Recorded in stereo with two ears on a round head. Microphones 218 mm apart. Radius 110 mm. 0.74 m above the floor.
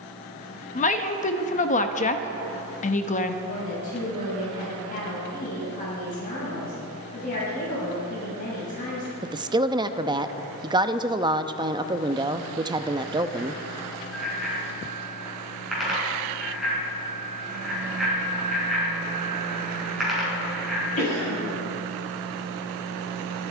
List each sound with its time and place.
0.8 s a woman speaking: 30° left (ahead or behind), 0.8 m
3.5 s a woman speaking: 35° left (ahead or behind), 6 m
9.2 s a woman speaking: 20° right (ahead or behind), 0.5 m
14.1 s a bicycle bell: centre (ahead or behind), 6 m
21.0 s a cough: 30° left (ahead or behind), 5.5 m